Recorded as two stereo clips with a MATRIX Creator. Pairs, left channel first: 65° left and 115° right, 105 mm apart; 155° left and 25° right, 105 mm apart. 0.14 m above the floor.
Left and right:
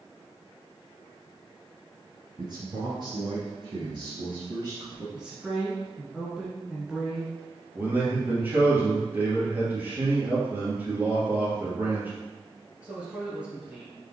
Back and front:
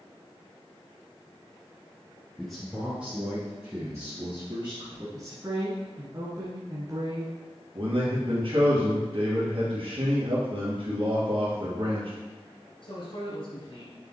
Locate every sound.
2.4 s a man speaking: 120° right, 1.8 m; by 5.0 s 70° right, 3 m
5.1 s a woman speaking: 30° right, 1.5 m
7.8 s a man speaking: 45° right, 3 m
12.8 s a man speaking: 170° left, 2.5 m